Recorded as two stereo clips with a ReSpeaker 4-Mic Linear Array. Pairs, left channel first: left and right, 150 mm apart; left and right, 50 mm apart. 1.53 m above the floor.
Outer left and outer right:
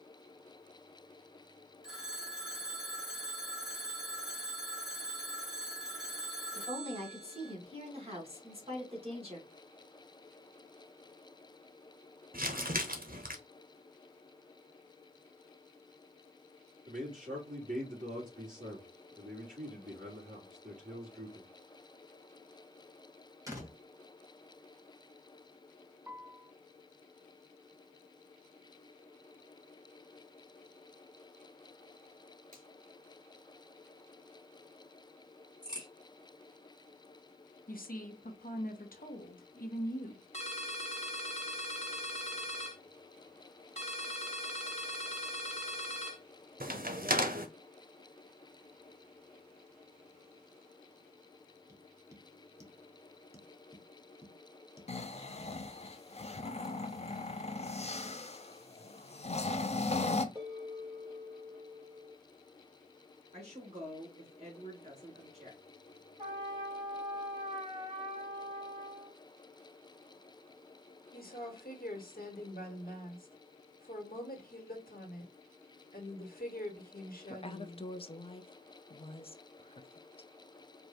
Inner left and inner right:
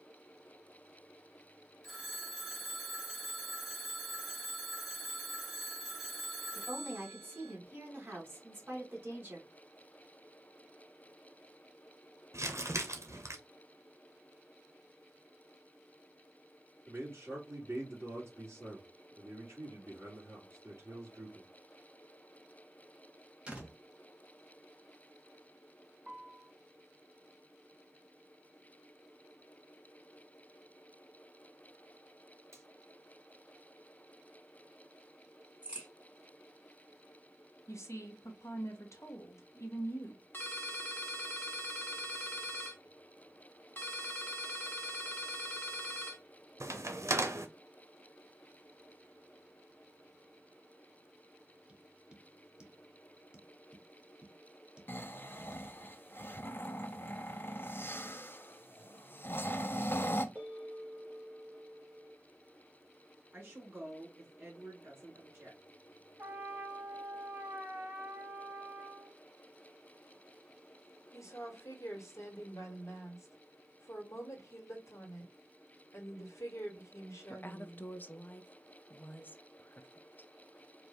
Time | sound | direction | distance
1.8 | a phone ringing | 5° right (ahead or behind) | 1.4 m
6.5 | a woman speaking | 40° right (ahead or behind) | 2 m
12.3 | crumpling | 70° right (ahead or behind) | 0.9 m
16.9 | a man speaking | 65° right (ahead or behind) | 2.5 m
23.5 | a door slam | 20° right (ahead or behind) | 1.3 m
26.1 | a piano | 15° right (ahead or behind) | 0.5 m
32.5 | a finger snap | 60° right (ahead or behind) | 2.5 m
35.6 | a crack | 25° right (ahead or behind) | 2.5 m
37.7 | a woman speaking | 70° left (ahead or behind) | 1.1 m
40.3 | a ringtone | 45° left (ahead or behind) | 1.3 m
46.6 | a crack | 75° right (ahead or behind) | 0.7 m
51.7 | tapping | 20° right (ahead or behind) | 1.0 m
54.9 | snoring | 45° left (ahead or behind) | 0.5 m
60.4 | a bell | 15° right (ahead or behind) | 2 m
63.3 | a woman speaking | 45° right (ahead or behind) | 2 m
66.2 | a trumpet | 30° right (ahead or behind) | 3 m
71.1 | a woman speaking | 75° left (ahead or behind) | 1.6 m
77.3 | a woman speaking | 40° left (ahead or behind) | 0.5 m